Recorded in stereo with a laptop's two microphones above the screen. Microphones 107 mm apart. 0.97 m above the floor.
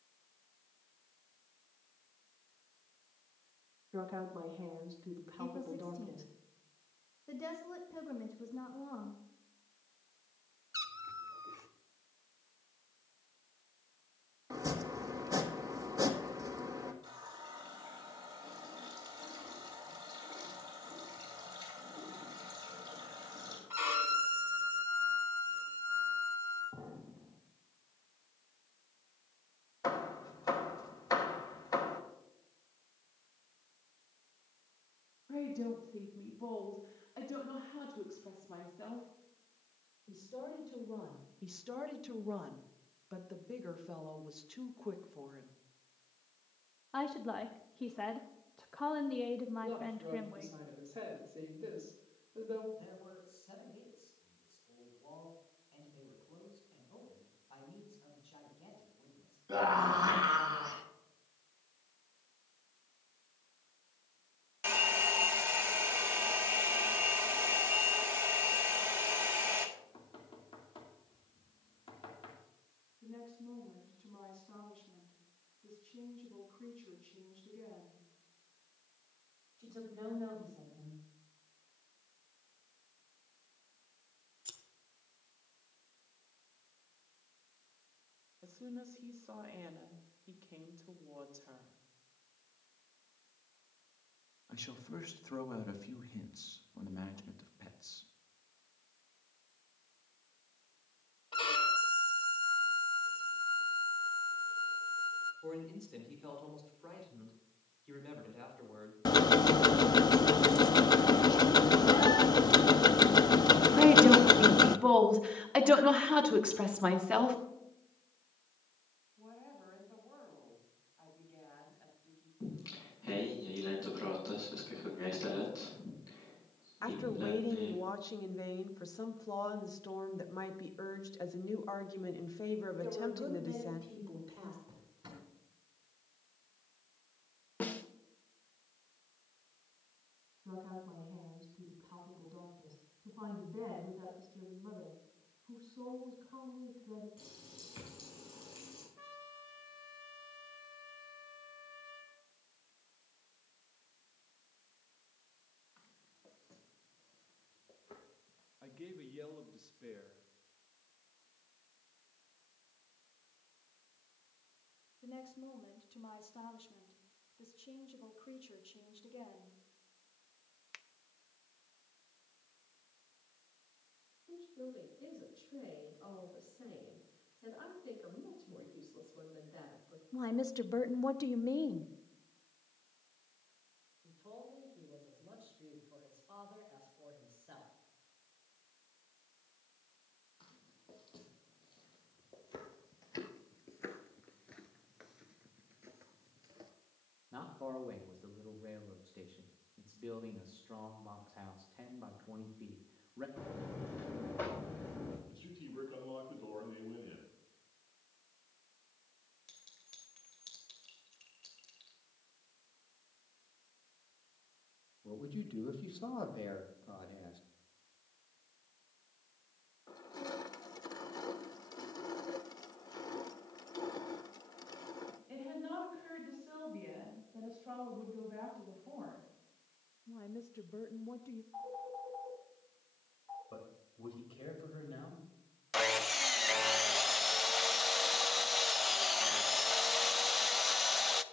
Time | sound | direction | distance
3.9 | a woman speaking | 35° right (ahead or behind) | 1.4 m
5.4 | a woman speaking | 30° left (ahead or behind) | 1.2 m
10.7 | a cat meowing | 35° right (ahead or behind) | 0.7 m
14.5 | chopping | 35° right (ahead or behind) | 1.6 m
17.0 | a running tap | 45° right (ahead or behind) | 3 m
23.7 | a violin | 25° right (ahead or behind) | 2.5 m
26.7 | an explosion | 25° right (ahead or behind) | 2.5 m
29.8 | hammering | 40° left (ahead or behind) | 1.3 m
35.3 | a woman speaking | 40° left (ahead or behind) | 2.5 m
40.1 | a woman speaking | 45° left (ahead or behind) | 3 m
41.4 | a woman speaking | 5° right (ahead or behind) | 1.1 m
46.9 | a woman speaking | 5° left (ahead or behind) | 0.7 m
49.6 | a woman speaking | 40° right (ahead or behind) | 2.5 m
52.7 | a man speaking | 85° left | 6 m
59.5 | a scream | 40° right (ahead or behind) | 6 m
64.6 | a hair dryer | 20° right (ahead or behind) | 2.5 m
69.8 | knocking | 65° left (ahead or behind) | 2.5 m
73.0 | a woman speaking | 10° left (ahead or behind) | 7 m
79.6 | a woman speaking | 35° right (ahead or behind) | 4.5 m
84.5 | scissors | 55° right (ahead or behind) | 0.9 m
88.4 | a woman speaking | 30° right (ahead or behind) | 1.4 m
94.5 | a man speaking | 35° left (ahead or behind) | 1.6 m
101.3 | a violin | 60° left (ahead or behind) | 1.2 m
105.4 | a man speaking | 5° left (ahead or behind) | 3.5 m
109.0 | ticking | 40° left (ahead or behind) | 0.6 m
113.8 | a woman speaking | 10° right (ahead or behind) | 1.5 m
119.2 | a woman speaking | 20° left (ahead or behind) | 5 m
122.4 | singing | 40° left (ahead or behind) | 7.5 m
126.8 | a woman speaking | 40° left (ahead or behind) | 1.0 m
132.8 | a woman speaking | 35° right (ahead or behind) | 3.5 m
134.7 | a drawer | 45° right (ahead or behind) | 4 m
137.6 | a snare drum | 15° left (ahead or behind) | 1.1 m
140.4 | a woman speaking | 40° right (ahead or behind) | 6.5 m
147.2 | a running tap | 65° left (ahead or behind) | 6 m
149.0 | a trumpet | 25° right (ahead or behind) | 2.5 m
155.8 | footsteps | 15° left (ahead or behind) | 3.5 m
158.6 | a man speaking | 5° right (ahead or behind) | 1.5 m
165.0 | a woman speaking | 75° left (ahead or behind) | 1.5 m
170.7 | a finger snap | centre (ahead or behind) | 0.5 m
174.3 | a woman speaking | 55° left (ahead or behind) | 7 m
180.1 | a woman speaking | 35° left (ahead or behind) | 1.1 m
184.0 | a man speaking | 20° right (ahead or behind) | 4 m
190.4 | footsteps | 60° left (ahead or behind) | 2.5 m
197.3 | a man speaking | 20° right (ahead or behind) | 1.2 m
203.4 | a buzzer | 20° left (ahead or behind) | 5 m
205.3 | a man speaking | 50° left (ahead or behind) | 5.5 m
209.5 | a clink | 5° left (ahead or behind) | 2.5 m
215.0 | a man speaking | 55° left (ahead or behind) | 1.4 m
219.9 | crushing | 40° left (ahead or behind) | 0.8 m
225.3 | a woman speaking | 10° right (ahead or behind) | 6 m
230.1 | a woman speaking | 30° left (ahead or behind) | 0.8 m
231.5 | a phone ringing | 25° left (ahead or behind) | 7.5 m
233.5 | a man speaking | 65° left (ahead or behind) | 4.5 m
235.7 | sawing | centre (ahead or behind) | 0.5 m